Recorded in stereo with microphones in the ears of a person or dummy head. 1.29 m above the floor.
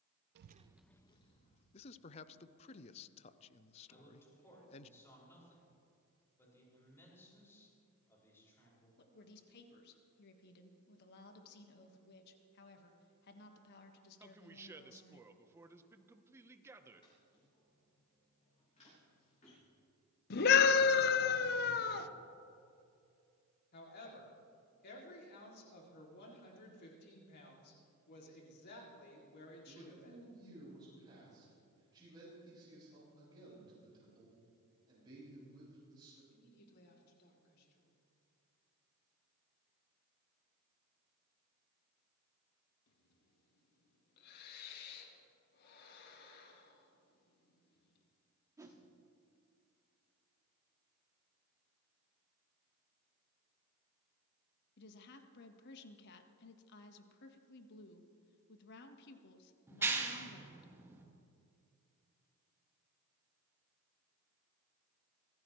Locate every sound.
0.3 s a child speaking: 60° right (ahead or behind), 0.7 m; by 1.6 s 40° left (ahead or behind), 1.5 m
1.7 s a man speaking: 30° left (ahead or behind), 0.6 m
3.9 s a man speaking: 10° left (ahead or behind), 6 m
9.0 s a woman speaking: 55° left (ahead or behind), 1.6 m
14.2 s a man speaking: 15° right (ahead or behind), 1.0 m
17.0 s footsteps: 30° left (ahead or behind), 6 m; by 19.6 s 45° left (ahead or behind), 7.5 m
20.3 s a scream: 50° left (ahead or behind), 1.1 m
23.7 s a woman speaking: 55° left (ahead or behind), 3 m
29.6 s a man speaking: 25° right (ahead or behind), 7 m
36.3 s a woman speaking: 55° left (ahead or behind), 3.5 m
42.9 s breathing: 55° left (ahead or behind), 2.5 m
48.6 s a whoosh: 20° right (ahead or behind), 1.4 m
54.8 s a woman speaking: 60° left (ahead or behind), 1.4 m
59.7 s a clap: 15° right (ahead or behind), 1.6 m